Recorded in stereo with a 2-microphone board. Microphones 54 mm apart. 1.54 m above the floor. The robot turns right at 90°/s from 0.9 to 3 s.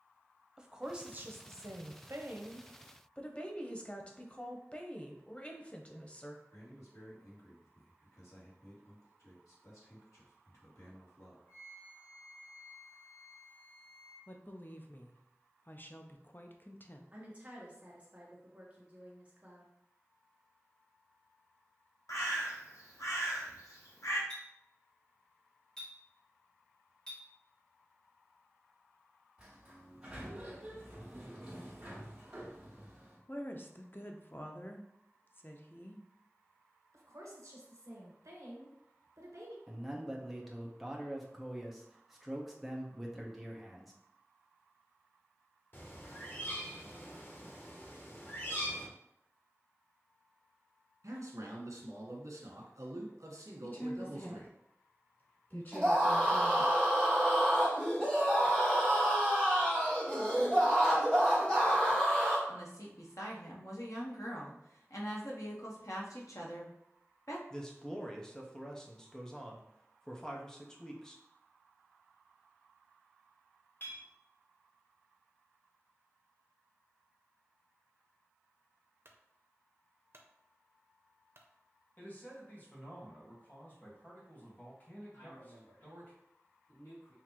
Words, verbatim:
Of course it's just the same thing, but a baby has got to be called babe or infant in a circle. Granny was very angry with me because I had made Uncle Jake's best handkerchief into a banner of love. But believe me, I shall be quite content. I'm entirely satisfied with the work you're doing, Miss Cloud. Where is the good, Father? Said he. Of course it's just the same thing, but a baby... And none but Leto, daughter of Coeus, strokes them with her dear hands. Pass round the small of the stalk a loop of single or double string. The seat beside him was a young girl, and as the vehicles passed each other, Beth. This glorious efflorescence goes on for five or six weeks. It is said that these phenomena were caused by particles of volcanic dust that were nuclear.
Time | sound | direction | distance
0.6 | a woman speaking | 165° right | 0.8 m
6.5 | a man speaking | 80° left | 2.5 m
11.5 | a flute | 50° left (ahead or behind) | 1.5 m
14.3 | a woman speaking | 40° left (ahead or behind) | 0.5 m
17.1 | a woman speaking | 25° right (ahead or behind) | 1.4 m
22.1 | a bird | 80° left | 1.0 m
24.3 | a clink | 10° left (ahead or behind) | 1.4 m
29.4 | a sliding door | 15° right (ahead or behind) | 2 m
33.3 | a woman speaking | 40° left (ahead or behind) | 0.6 m
36.9 | a woman speaking | 75° right (ahead or behind) | 1.6 m
39.7 | a man speaking | centre (ahead or behind) | 0.9 m
45.7 | a bird | 40° left (ahead or behind) | 0.8 m
51.0 | a man speaking | 80° right | 1.4 m
53.6 | a woman speaking | 45° left (ahead or behind) | 2 m
55.7 | a scream | 20° left (ahead or behind) | 1.7 m
62.5 | a woman speaking | 85° left | 1.0 m
67.5 | a man speaking | 10° left (ahead or behind) | 0.8 m
73.8 | a clink | 40° left (ahead or behind) | 1.9 m
79.0 | a clunk | 50° right (ahead or behind) | 0.6 m
82.0 | a man speaking | 30° left (ahead or behind) | 1.8 m
85.1 | a man speaking | 85° left | 2.5 m